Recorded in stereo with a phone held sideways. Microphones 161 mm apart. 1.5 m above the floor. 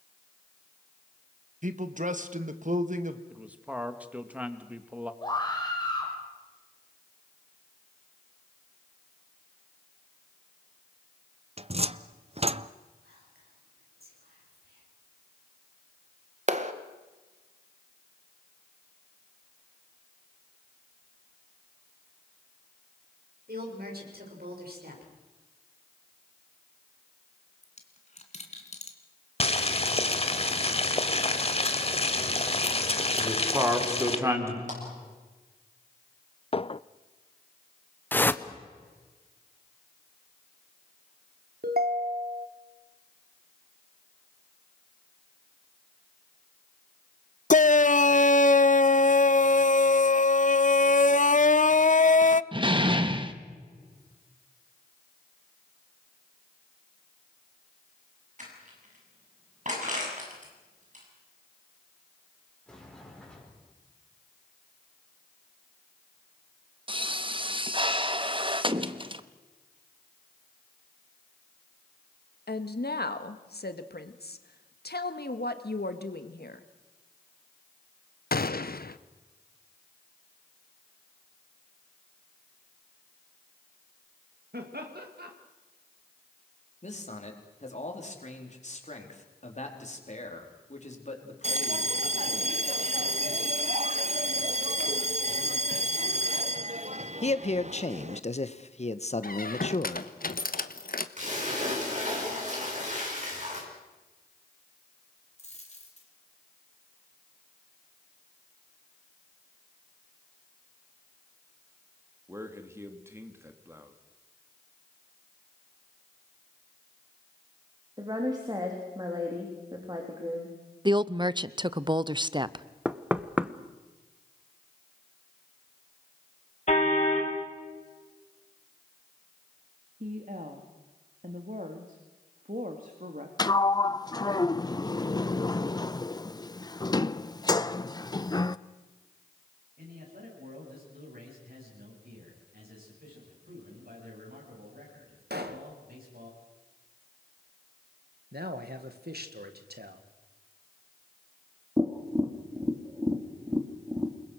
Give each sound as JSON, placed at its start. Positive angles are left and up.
{"t": 1.6, "sound": "a man speaking", "side_deg": -50, "distance_m": 1.5}
{"t": 3.3, "sound": "a man speaking", "side_deg": -10, "distance_m": 1.8}
{"t": 5.2, "sound": "a scream", "side_deg": 25, "distance_m": 5.5}
{"t": 11.6, "sound": "a cupboard door", "side_deg": -40, "distance_m": 0.6}
{"t": 13.0, "sound": "whispering", "side_deg": -80, "distance_m": 8.0}
{"t": 16.5, "sound": "a clap", "side_deg": -45, "distance_m": 1.4}
{"t": 23.5, "sound": "a woman speaking", "side_deg": -70, "distance_m": 7.0}
{"t": 27.6, "sound": "a dropped coin", "side_deg": 45, "distance_m": 2.5}
{"t": 29.4, "sound": "boiling", "side_deg": 40, "distance_m": 1.5}
{"t": 33.2, "sound": "a man speaking", "side_deg": -15, "distance_m": 4.0}
{"t": 34.7, "sound": "a clap", "side_deg": -50, "distance_m": 7.0}
{"t": 36.5, "sound": "a clink", "side_deg": 35, "distance_m": 0.5}
{"t": 38.1, "sound": "a whoosh", "side_deg": 10, "distance_m": 0.9}
{"t": 41.6, "sound": "a ringtone", "side_deg": -70, "distance_m": 2.0}
{"t": 47.5, "sound": "a shout", "side_deg": 50, "distance_m": 0.6}
{"t": 52.5, "sound": "a door slam", "side_deg": -30, "distance_m": 1.1}
{"t": 58.4, "sound": "crushing", "side_deg": -50, "distance_m": 7.5}
{"t": 62.7, "sound": "a sliding door", "side_deg": 5, "distance_m": 5.5}
{"t": 66.9, "sound": "a pop", "side_deg": -30, "distance_m": 0.9}
{"t": 72.5, "sound": "a woman speaking", "side_deg": 80, "distance_m": 1.7}
{"t": 78.3, "sound": "a gunshot", "side_deg": 70, "distance_m": 0.8}
{"t": 84.5, "sound": "laughter", "side_deg": -80, "distance_m": 2.0}
{"t": 86.8, "sound": "a man speaking", "side_deg": 45, "distance_m": 4.0}
{"t": 91.4, "sound": "a bell", "side_deg": -45, "distance_m": 0.6}
{"t": 97.2, "sound": "a man speaking", "side_deg": 40, "distance_m": 1.1}
{"t": 99.2, "sound": "a squeak", "side_deg": 60, "distance_m": 1.1}
{"t": 101.2, "sound": "a splash", "side_deg": -50, "distance_m": 6.0}
{"t": 105.4, "sound": "a dropped coin", "side_deg": 45, "distance_m": 4.0}
{"t": 112.3, "sound": "a man speaking", "side_deg": -15, "distance_m": 2.0}
{"t": 118.0, "sound": "a woman speaking", "side_deg": -25, "distance_m": 3.5}
{"t": 120.8, "sound": "a woman speaking", "side_deg": -30, "distance_m": 0.6}
{"t": 122.8, "sound": "knocking", "side_deg": -10, "distance_m": 0.9}
{"t": 126.7, "sound": "a car horn", "side_deg": 45, "distance_m": 5.0}
{"t": 130.0, "sound": "a woman speaking", "side_deg": -55, "distance_m": 2.0}
{"t": 133.4, "sound": "a sliding door", "side_deg": 25, "distance_m": 0.5}
{"t": 139.8, "sound": "a man speaking", "side_deg": -70, "distance_m": 9.0}
{"t": 145.3, "sound": "a pop", "side_deg": -85, "distance_m": 1.7}
{"t": 148.3, "sound": "a man speaking", "side_deg": -75, "distance_m": 1.9}
{"t": 151.8, "sound": "tapping", "side_deg": -20, "distance_m": 1.9}